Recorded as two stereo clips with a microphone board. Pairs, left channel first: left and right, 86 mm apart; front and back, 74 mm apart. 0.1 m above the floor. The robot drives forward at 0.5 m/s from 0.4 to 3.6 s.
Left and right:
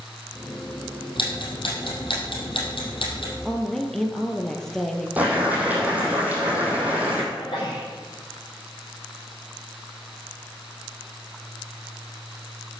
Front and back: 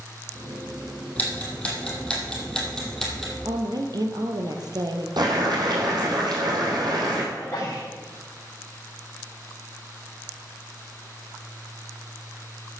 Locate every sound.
1.2 s ticking: 70° left, 4 m; by 3.3 s 85° left, 4 m
3.5 s a woman speaking: 175° left, 2.5 m
5.2 s boiling: 165° right, 4.5 m
7.3 s a sneeze: 55° left, 7.5 m